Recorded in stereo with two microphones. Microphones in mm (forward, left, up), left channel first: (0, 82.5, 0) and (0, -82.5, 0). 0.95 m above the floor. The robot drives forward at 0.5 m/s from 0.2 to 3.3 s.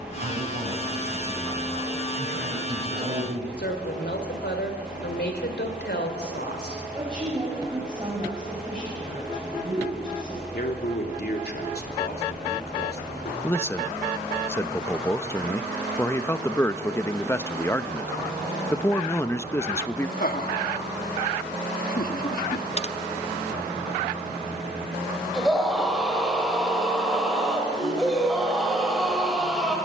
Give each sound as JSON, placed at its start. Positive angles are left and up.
{"t": 0.2, "sound": "a man speaking", "side_deg": -50, "distance_m": 6.0}
{"t": 3.6, "sound": "a woman speaking", "side_deg": 85, "distance_m": 3.5}
{"t": 6.9, "sound": "a woman speaking", "side_deg": -30, "distance_m": 6.0}
{"t": 10.5, "sound": "a man speaking", "side_deg": 65, "distance_m": 3.0}
{"t": 13.4, "sound": "a man speaking", "side_deg": 15, "distance_m": 0.7}
{"t": 20.2, "sound": "laughter", "side_deg": 55, "distance_m": 1.5}
{"t": 22.8, "sound": "typing on a keyboard", "side_deg": 40, "distance_m": 0.5}
{"t": 25.3, "sound": "a scream", "side_deg": 0, "distance_m": 4.5}